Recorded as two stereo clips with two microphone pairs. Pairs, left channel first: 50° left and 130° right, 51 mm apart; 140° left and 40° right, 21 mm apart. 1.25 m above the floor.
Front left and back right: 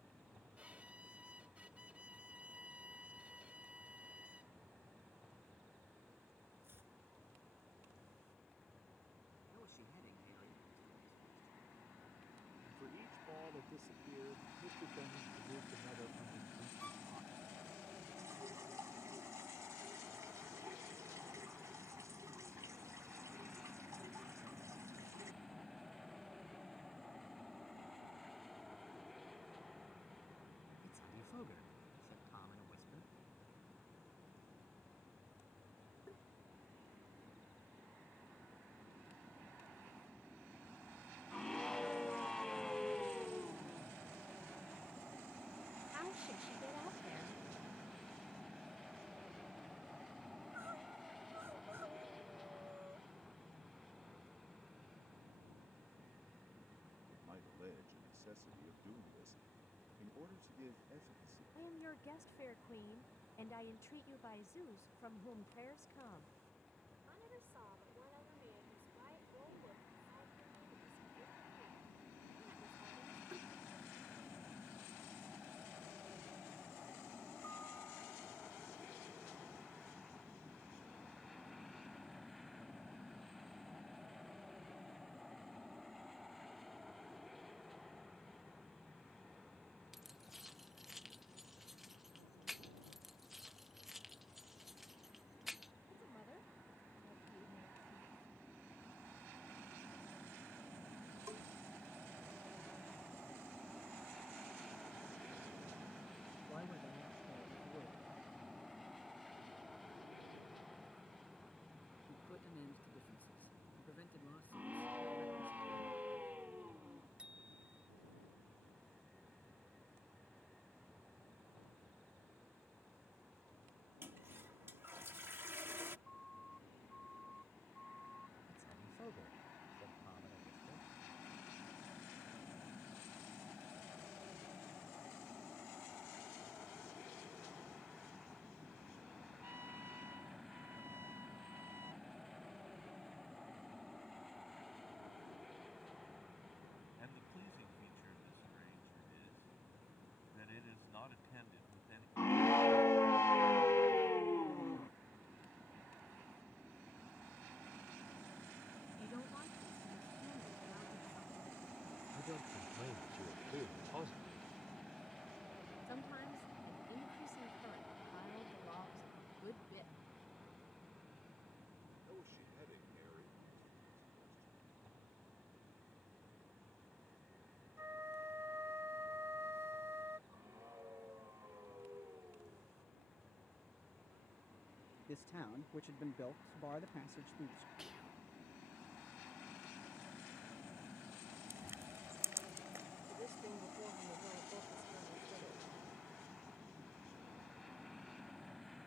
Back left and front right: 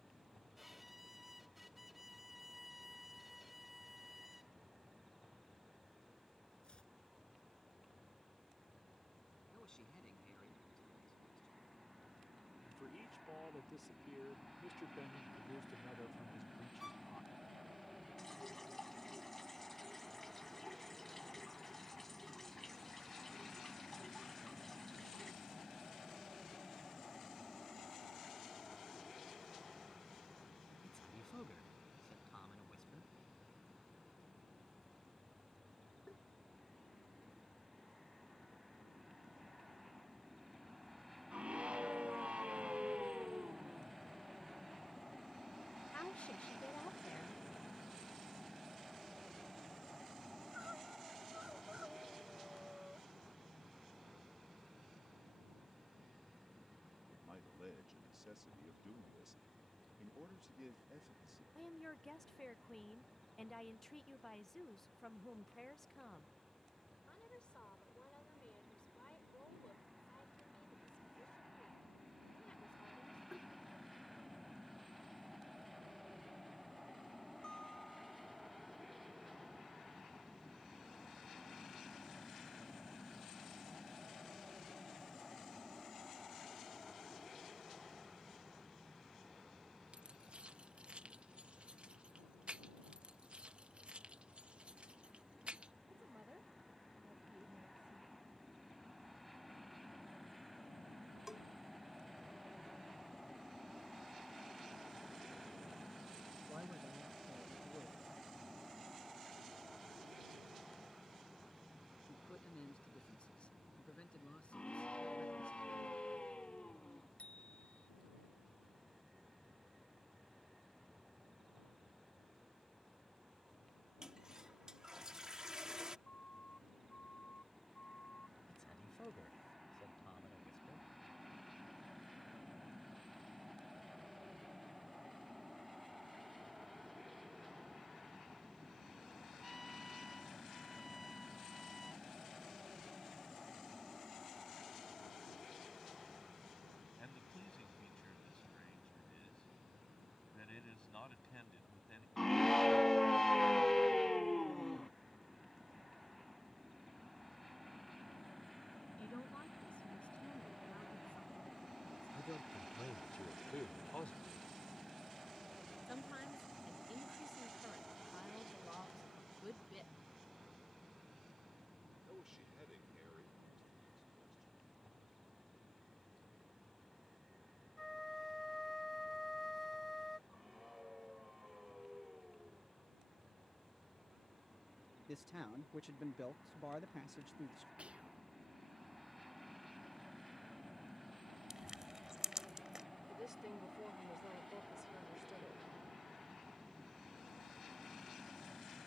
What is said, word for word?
Where was she heading, Haley? For each ball that disappeared, Mister Bennett produced another uncompleted shot. It's Honey Fogger, said Tom in a whisper. Might allege a necessity of doing this in order to give efficacy. I am your guest, fair queen, and I entreat you by Zeus, from whom prayers come. I never saw but one other man whose quiet role looked beside your neighbors and that was Why were they not playing wood? We put an end to differences and prevented lawsuits. It's Honey Fogger, said Tom in a whisper. And the pleasing feature of this arrangement is that it is not attended with any... You don't like this, you must handle it without something. I don't complain that you are clearly positive. Sometimes an increasing current piles the logs a good bit. Where was she heading, Harry? This town, which had been built to bar the passage through the street. So this thing before him was on a book as far as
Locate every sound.
0.6 s a violin: 110° right
6.6 s chopping: 175° right
9.5 s a man speaking: 75° left
12.6 s a man speaking: 130° right
16.8 s a violin: 25° left
18.2 s dripping: 145° right
30.8 s a man speaking: 70° left
36.1 s tapping: 90° left
41.3 s a scream: 30° right
45.9 s a woman speaking: 160° left
50.3 s crying: 95° right
57.1 s a man speaking: 115° right
61.5 s a woman speaking: 65° left
67.1 s a woman speaking: 175° right
73.3 s tapping: 115° right
77.4 s a guitar: 85° left
89.9 s keys jangling: 45° right
95.9 s a woman speaking: 20° right
101.3 s a bell: 110° right
106.5 s a man speaking: 30° right
112.1 s a man speaking: 105° left
114.5 s a scream: 175° left
117.2 s a bicycle bell: 160° left
124.0 s a toilet flushing: 95° right
126.1 s a siren: 135° left
128.5 s a man speaking: 75° left
139.4 s a trumpet: 125° right
147.0 s a man speaking: 90° left
152.2 s a scream: 65° left
159.0 s a woman speaking: 115° left
162.1 s a man speaking: 165° left
165.9 s a woman speaking: 45° left
172.1 s a man speaking: 110° right
177.8 s a flute: 145° right
180.3 s a scream: 120° right
185.1 s a man speaking: 40° left
187.8 s whispering: 50° right
191.5 s crushing: 105° right
193.1 s a woman speaking: 110° right